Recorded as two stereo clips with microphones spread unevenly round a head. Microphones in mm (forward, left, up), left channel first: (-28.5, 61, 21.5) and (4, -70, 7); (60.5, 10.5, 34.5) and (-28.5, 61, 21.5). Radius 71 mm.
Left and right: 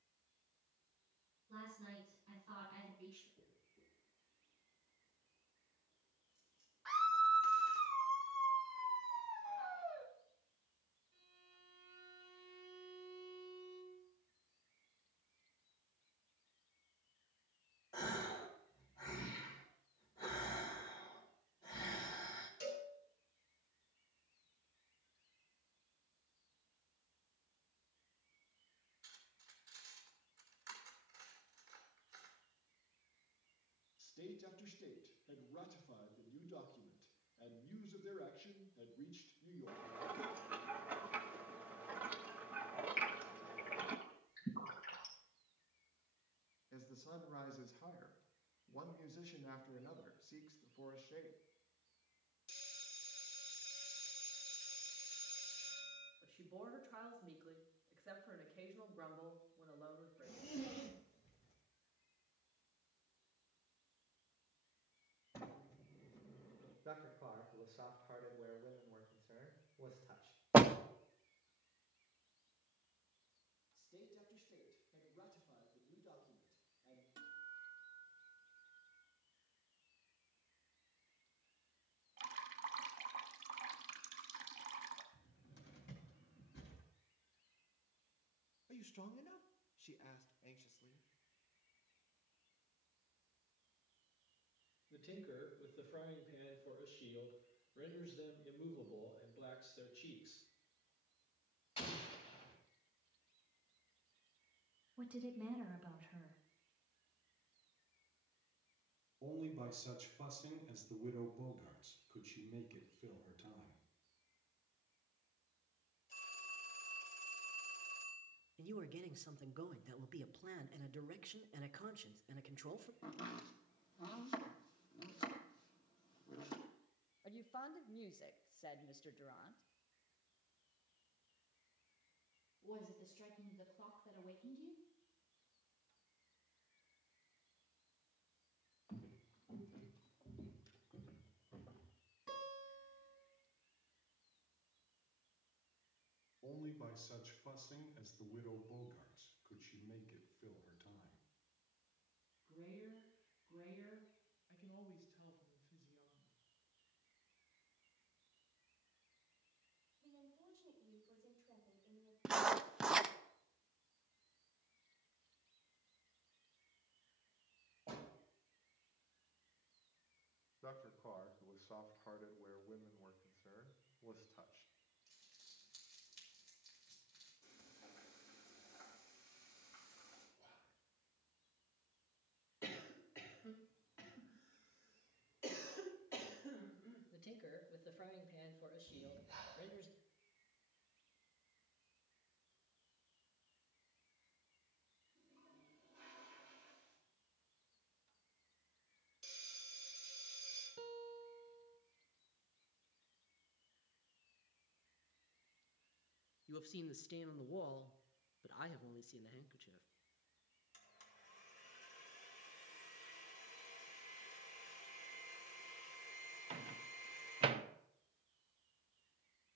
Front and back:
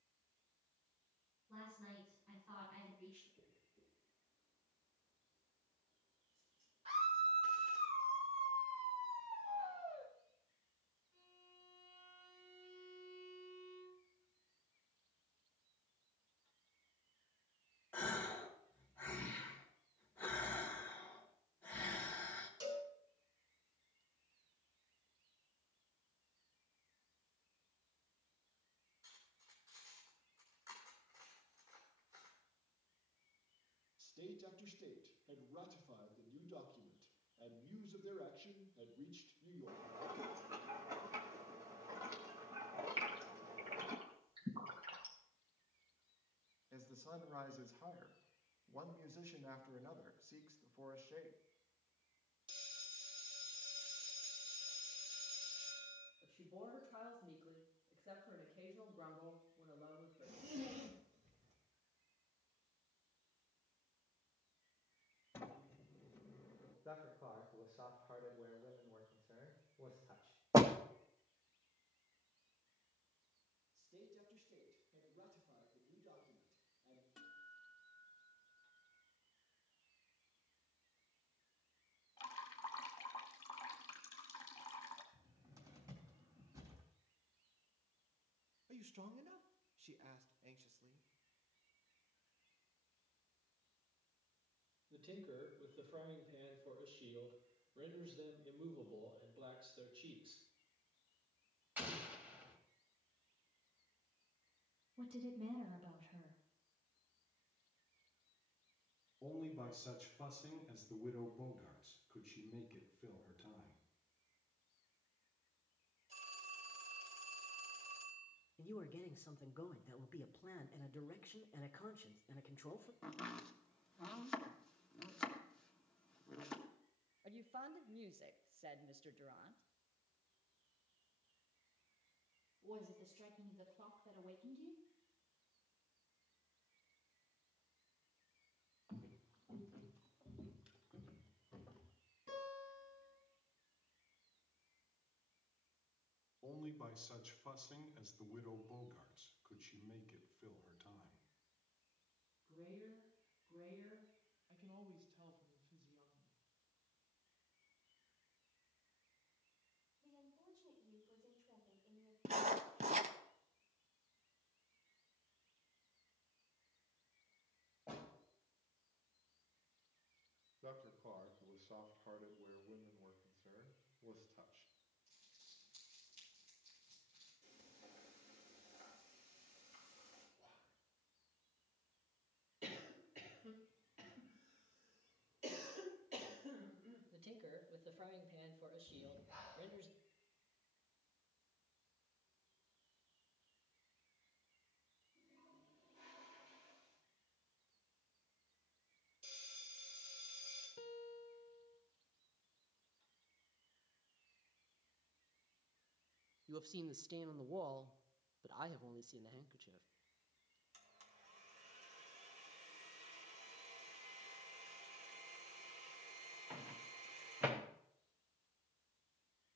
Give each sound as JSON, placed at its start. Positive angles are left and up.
{"t": 1.5, "sound": "a woman speaking", "azimuth_deg": -130, "distance_m": 7.0}
{"t": 3.4, "sound": "a dropped coin", "azimuth_deg": -160, "distance_m": 6.0}
{"t": 6.8, "sound": "a scream", "azimuth_deg": -165, "distance_m": 2.5}
{"t": 11.1, "sound": "a violin", "azimuth_deg": -135, "distance_m": 6.0}
{"t": 17.9, "sound": "a gasp", "azimuth_deg": 40, "distance_m": 1.7}
{"t": 22.6, "sound": "a cowbell", "azimuth_deg": 100, "distance_m": 4.0}
{"t": 29.0, "sound": "cutlery clinking", "azimuth_deg": -140, "distance_m": 3.0}
{"t": 34.0, "sound": "a man speaking", "azimuth_deg": 115, "distance_m": 3.5}
{"t": 39.7, "sound": "dishes clattering", "azimuth_deg": -155, "distance_m": 0.8}
{"t": 43.0, "sound": "a gasp", "azimuth_deg": 120, "distance_m": 3.0}
{"t": 46.7, "sound": "a man speaking", "azimuth_deg": 85, "distance_m": 2.0}
{"t": 52.5, "sound": "a bell", "azimuth_deg": 110, "distance_m": 2.5}
{"t": 56.2, "sound": "a woman speaking", "azimuth_deg": -160, "distance_m": 3.0}
{"t": 60.2, "sound": "a zipper", "azimuth_deg": 150, "distance_m": 2.5}
{"t": 65.3, "sound": "a sliding door", "azimuth_deg": 35, "distance_m": 1.9}
{"t": 66.8, "sound": "a man speaking", "azimuth_deg": -130, "distance_m": 1.9}
{"t": 70.5, "sound": "a door slam", "azimuth_deg": -155, "distance_m": 0.5}
{"t": 73.8, "sound": "a man speaking", "azimuth_deg": 165, "distance_m": 3.5}
{"t": 77.2, "sound": "a guitar", "azimuth_deg": -100, "distance_m": 1.0}
{"t": 82.2, "sound": "dripping", "azimuth_deg": -65, "distance_m": 1.3}
{"t": 85.1, "sound": "a cupboard door", "azimuth_deg": 95, "distance_m": 3.5}
{"t": 88.7, "sound": "a man speaking", "azimuth_deg": 145, "distance_m": 1.1}
{"t": 94.9, "sound": "a man speaking", "azimuth_deg": 115, "distance_m": 3.5}
{"t": 101.8, "sound": "an explosion", "azimuth_deg": 75, "distance_m": 1.9}
{"t": 105.0, "sound": "a woman speaking", "azimuth_deg": -155, "distance_m": 1.9}
{"t": 109.2, "sound": "a man speaking", "azimuth_deg": -125, "distance_m": 4.5}
{"t": 116.1, "sound": "a phone ringing", "azimuth_deg": 125, "distance_m": 4.0}
{"t": 118.6, "sound": "a man speaking", "azimuth_deg": -105, "distance_m": 0.9}
{"t": 123.0, "sound": "chopping", "azimuth_deg": 50, "distance_m": 1.4}
{"t": 127.2, "sound": "a woman speaking", "azimuth_deg": 140, "distance_m": 0.6}
{"t": 132.6, "sound": "a woman speaking", "azimuth_deg": 135, "distance_m": 2.5}
{"t": 138.9, "sound": "footsteps", "azimuth_deg": 120, "distance_m": 2.0}
{"t": 142.3, "sound": "a guitar", "azimuth_deg": -165, "distance_m": 6.0}
{"t": 146.4, "sound": "a man speaking", "azimuth_deg": 75, "distance_m": 2.0}
{"t": 152.4, "sound": "a woman speaking", "azimuth_deg": -130, "distance_m": 7.5}
{"t": 154.5, "sound": "a woman speaking", "azimuth_deg": 115, "distance_m": 2.5}
{"t": 160.0, "sound": "a woman speaking", "azimuth_deg": -145, "distance_m": 7.0}
{"t": 162.2, "sound": "writing", "azimuth_deg": -165, "distance_m": 0.6}
{"t": 167.9, "sound": "a door slam", "azimuth_deg": -130, "distance_m": 7.5}
{"t": 170.6, "sound": "a man speaking", "azimuth_deg": 175, "distance_m": 1.6}
{"t": 175.1, "sound": "crumpling", "azimuth_deg": -165, "distance_m": 5.5}
{"t": 177.4, "sound": "frying", "azimuth_deg": 175, "distance_m": 5.5}
{"t": 180.4, "sound": "whispering", "azimuth_deg": -145, "distance_m": 4.5}
{"t": 182.6, "sound": "a cough", "azimuth_deg": 175, "distance_m": 5.0}
{"t": 187.1, "sound": "a man speaking", "azimuth_deg": 125, "distance_m": 2.0}
{"t": 188.9, "sound": "breathing", "azimuth_deg": -125, "distance_m": 1.8}
{"t": 195.2, "sound": "a toilet flushing", "azimuth_deg": -155, "distance_m": 7.5}
{"t": 199.2, "sound": "a bell", "azimuth_deg": -165, "distance_m": 6.5}
{"t": 200.8, "sound": "a guitar", "azimuth_deg": -30, "distance_m": 0.8}
{"t": 206.5, "sound": "a woman speaking", "azimuth_deg": 100, "distance_m": 0.5}
{"t": 210.7, "sound": "a blender", "azimuth_deg": 140, "distance_m": 1.8}
{"t": 216.5, "sound": "a microwave", "azimuth_deg": -130, "distance_m": 0.7}